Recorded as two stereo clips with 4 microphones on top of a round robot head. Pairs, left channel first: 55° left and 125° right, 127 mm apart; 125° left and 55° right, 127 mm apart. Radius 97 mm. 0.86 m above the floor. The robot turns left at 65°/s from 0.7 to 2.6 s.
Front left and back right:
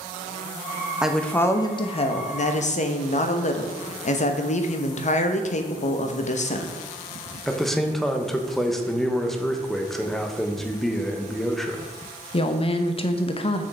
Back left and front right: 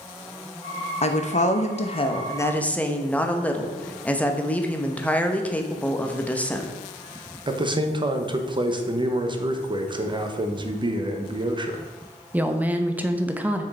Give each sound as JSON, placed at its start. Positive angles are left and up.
{"t": 1.0, "sound": "a woman speaking", "azimuth_deg": 150, "distance_m": 0.9}
{"t": 7.5, "sound": "a man speaking", "azimuth_deg": -35, "distance_m": 1.0}
{"t": 12.3, "sound": "a woman speaking", "azimuth_deg": 20, "distance_m": 0.9}